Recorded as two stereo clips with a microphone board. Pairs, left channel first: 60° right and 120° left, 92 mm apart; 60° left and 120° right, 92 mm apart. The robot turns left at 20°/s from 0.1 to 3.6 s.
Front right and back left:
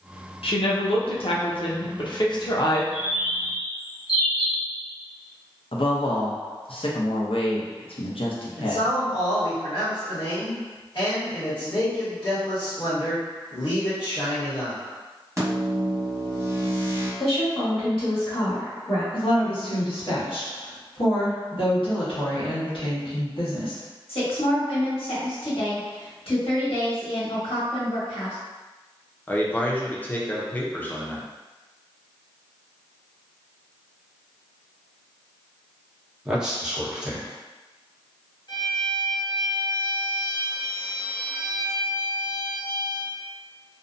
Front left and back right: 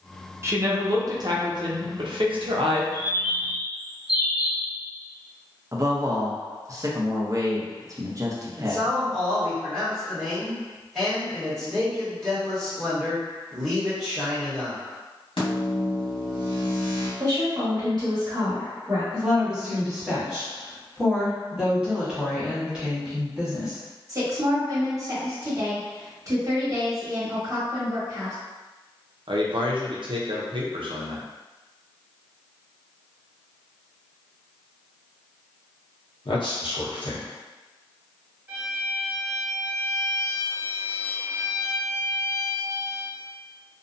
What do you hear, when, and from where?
0.4 s a woman speaking: 60° right, 0.6 m; by 2.8 s 105° right, 0.6 m
2.9 s a bird: 60° left, 1.6 m; by 4.7 s 45° left, 1.6 m
5.7 s a man speaking: 70° right, 0.6 m
8.6 s a man speaking: 45° right, 1.1 m
15.4 s a microwave: 60° left, 1.2 m
17.2 s a woman speaking: 75° right, 1.1 m
19.1 s a woman speaking: 40° right, 1.3 m
24.1 s a woman speaking: 65° right, 1.3 m
29.3 s a man speaking: 130° right, 0.5 m
36.2 s a man speaking: 35° left, 0.9 m
38.5 s a violin: 50° right, 1.4 m